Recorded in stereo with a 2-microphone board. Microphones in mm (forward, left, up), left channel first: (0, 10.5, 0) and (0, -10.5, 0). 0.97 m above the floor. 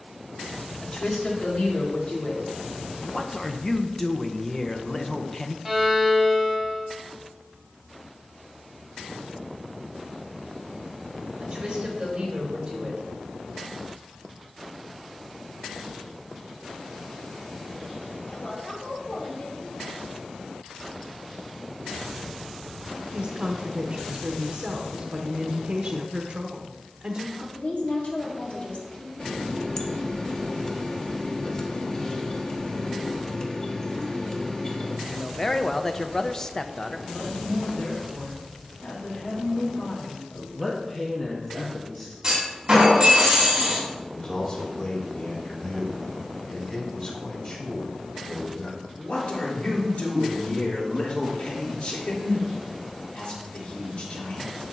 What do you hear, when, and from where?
0.8 s a woman speaking: 75° left (ahead or behind), 2.5 m
3.0 s a man speaking: 30° left (ahead or behind), 0.8 m
5.7 s a violin: 20° right (ahead or behind), 1.0 m
11.4 s a woman speaking: 35° right (ahead or behind), 3.5 m
18.3 s a woman speaking: 65° left (ahead or behind), 4 m
23.1 s a woman speaking: 45° right (ahead or behind), 1.0 m
27.6 s a woman speaking: 75° left (ahead or behind), 2 m
29.2 s a running tap: 25° left (ahead or behind), 1.1 m
35.1 s a man speaking: 30° left (ahead or behind), 0.6 m
37.1 s a woman speaking: 75° left (ahead or behind), 4 m
40.5 s a man speaking: 20° left (ahead or behind), 1.3 m
42.2 s a clunk: 25° right (ahead or behind), 4.5 m
44.1 s a man speaking: 45° left (ahead or behind), 3.5 m
48.9 s a man speaking: 70° left (ahead or behind), 3.5 m